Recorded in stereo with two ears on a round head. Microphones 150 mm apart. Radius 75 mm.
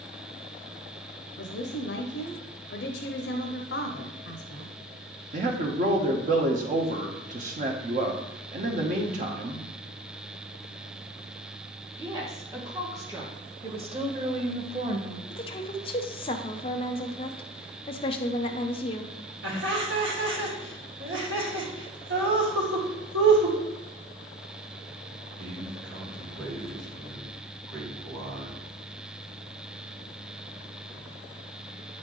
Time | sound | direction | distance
1.4 | a woman speaking | 70° left (ahead or behind) | 0.7 m
5.3 | a man speaking | 50° right (ahead or behind) | 0.9 m
12.0 | a woman speaking | 20° right (ahead or behind) | 1.8 m
13.6 | a woman speaking | 35° right (ahead or behind) | 1.3 m
15.3 | a woman speaking | 35° left (ahead or behind) | 0.7 m
19.4 | laughter | 75° right (ahead or behind) | 2 m
25.4 | a man speaking | 70° right (ahead or behind) | 3 m